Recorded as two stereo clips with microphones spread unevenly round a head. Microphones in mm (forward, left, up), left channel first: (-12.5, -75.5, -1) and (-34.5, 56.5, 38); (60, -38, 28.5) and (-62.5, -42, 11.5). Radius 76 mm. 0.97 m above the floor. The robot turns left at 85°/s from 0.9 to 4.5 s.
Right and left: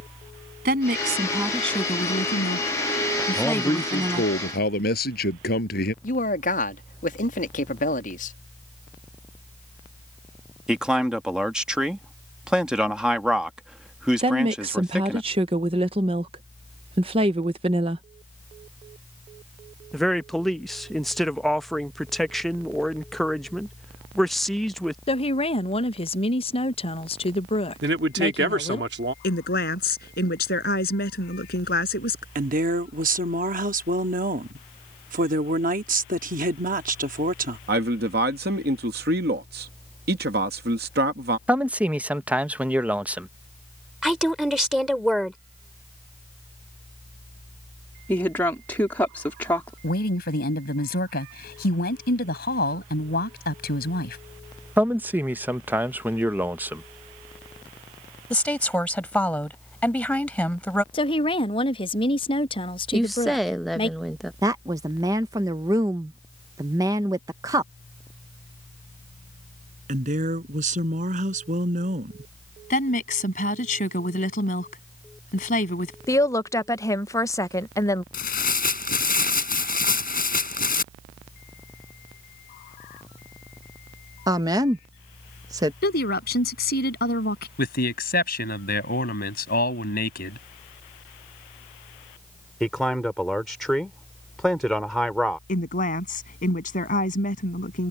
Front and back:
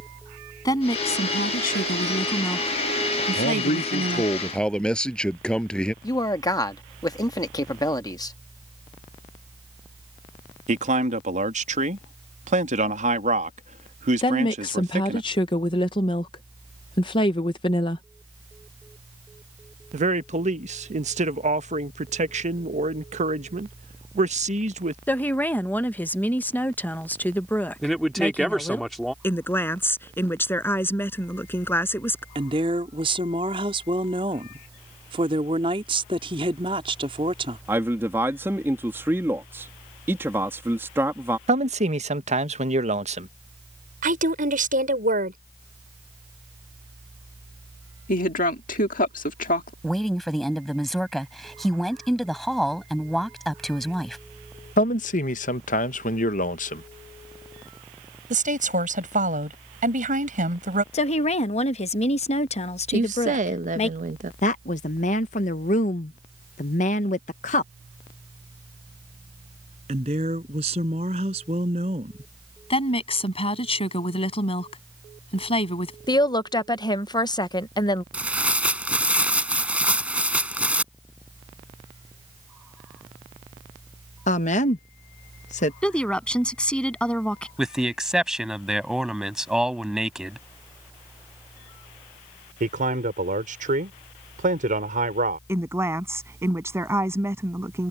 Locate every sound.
0.7 s a woman speaking: 70° left; by 4.3 s 140° left
3.3 s a man speaking: 20° left; by 5.9 s 80° right
6.0 s a man speaking: 60° right
10.7 s a man speaking: 170° right
14.2 s a woman speaking: 45° left
19.9 s a man speaking: 165° right
25.1 s a woman speaking: 75° right
27.8 s a man speaking: 90° left
29.2 s a woman speaking: 70° right
32.4 s a woman speaking: 125° left
37.7 s a man speaking: 110° left
41.5 s a man speaking: 175° right
44.0 s a woman speaking: 170° right
48.1 s a woman speaking: 5° right
49.8 s a woman speaking: 85° right
54.8 s a man speaking: 15° left
58.3 s a woman speaking: 160° right
60.9 s a woman speaking: 35° right
62.9 s a woman speaking: 165° right
64.4 s a woman speaking: 25° left
69.9 s a woman speaking: 130° left
72.7 s a woman speaking: 40° right
76.1 s a woman speaking: 50° right
78.1 s tearing paper: 100° right
84.3 s a woman speaking: 25° left
85.8 s a woman speaking: 80° right
87.6 s a man speaking: 90° right
92.6 s a man speaking: 170° right
95.5 s a woman speaking: 110° right